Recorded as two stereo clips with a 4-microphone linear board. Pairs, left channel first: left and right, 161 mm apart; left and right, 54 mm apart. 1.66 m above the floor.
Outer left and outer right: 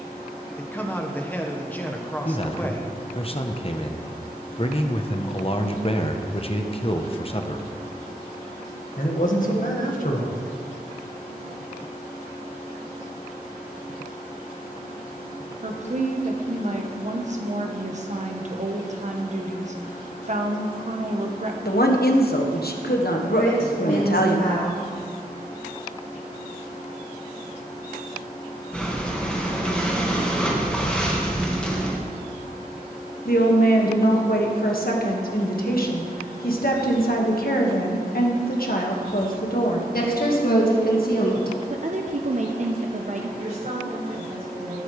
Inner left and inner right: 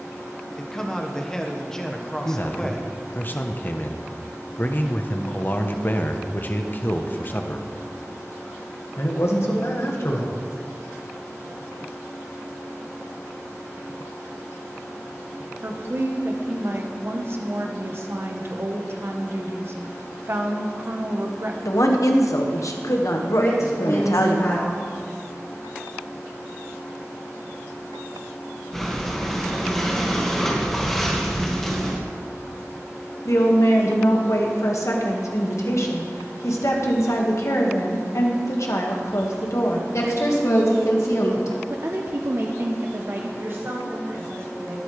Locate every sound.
0.6 s a man speaking: 10° left (ahead or behind), 1.2 m
2.2 s a man speaking: 35° left (ahead or behind), 0.8 m
9.0 s a man speaking: 55° left (ahead or behind), 1.6 m
15.6 s a woman speaking: 50° right (ahead or behind), 1.1 m
21.6 s a woman speaking: 80° left, 1.2 m
23.4 s a woman speaking: 80° left, 5 m
28.7 s breathing: 5° left (ahead or behind), 1.8 m
33.2 s a woman speaking: 70° left (ahead or behind), 1.6 m
39.9 s a woman speaking: 70° left (ahead or behind), 1.9 m
41.7 s a woman speaking: 50° right (ahead or behind), 0.8 m
43.4 s a woman speaking: 55° right (ahead or behind), 4 m